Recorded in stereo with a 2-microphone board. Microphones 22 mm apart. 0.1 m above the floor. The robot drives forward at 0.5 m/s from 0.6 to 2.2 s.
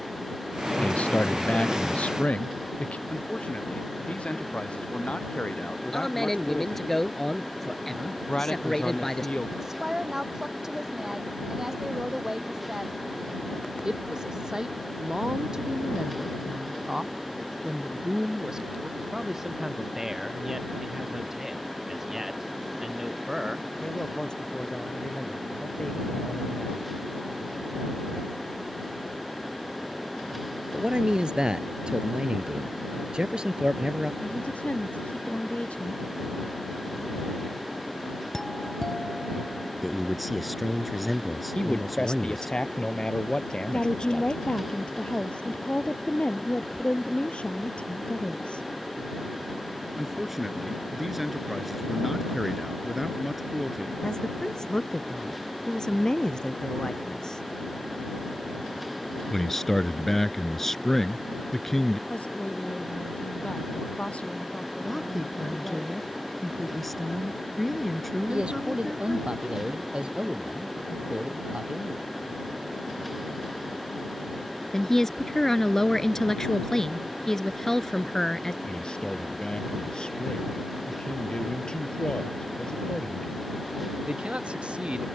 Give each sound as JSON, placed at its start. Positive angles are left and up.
{"t": 0.8, "sound": "a man speaking", "side_deg": 70}
{"t": 3.1, "sound": "a man speaking", "side_deg": 65}
{"t": 5.9, "sound": "a man speaking", "side_deg": 15}
{"t": 8.3, "sound": "a man speaking", "side_deg": 45}
{"t": 9.6, "sound": "a woman speaking", "side_deg": -25}
{"t": 13.8, "sound": "a woman speaking", "side_deg": -30}
{"t": 19.0, "sound": "a man speaking", "side_deg": -15}
{"t": 23.8, "sound": "a man speaking", "side_deg": 30}
{"t": 30.7, "sound": "a man speaking", "side_deg": -40}
{"t": 34.2, "sound": "a woman speaking", "side_deg": 85}
{"t": 38.3, "sound": "a doorbell", "side_deg": 20}
{"t": 39.8, "sound": "a man speaking", "side_deg": 0}
{"t": 41.5, "sound": "a man speaking", "side_deg": 40}
{"t": 43.7, "sound": "a woman speaking", "side_deg": 55}
{"t": 50.0, "sound": "a man speaking", "side_deg": -5}
{"t": 54.0, "sound": "a woman speaking", "side_deg": 30}
{"t": 59.3, "sound": "a man speaking", "side_deg": 15}
{"t": 62.1, "sound": "a woman speaking", "side_deg": 70}
{"t": 64.8, "sound": "a woman speaking", "side_deg": 5}
{"t": 68.3, "sound": "a man speaking", "side_deg": -45}
{"t": 74.7, "sound": "a woman speaking", "side_deg": 20}
{"t": 78.6, "sound": "a man speaking", "side_deg": 45}
{"t": 84.1, "sound": "a man speaking", "side_deg": -55}